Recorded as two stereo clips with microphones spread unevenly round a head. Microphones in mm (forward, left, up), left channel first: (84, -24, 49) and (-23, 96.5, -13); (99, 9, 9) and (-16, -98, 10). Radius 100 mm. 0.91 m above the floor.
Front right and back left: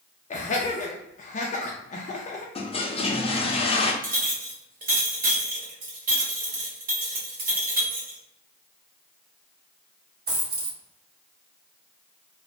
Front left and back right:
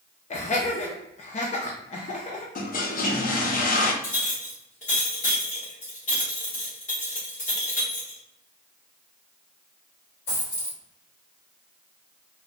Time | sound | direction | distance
0.3 | laughter | 10° left | 0.5 m
2.5 | a toilet flushing | 20° left | 0.5 m
4.0 | a clink | 100° left | 1.1 m
10.3 | a dropped coin | 95° left | 1.8 m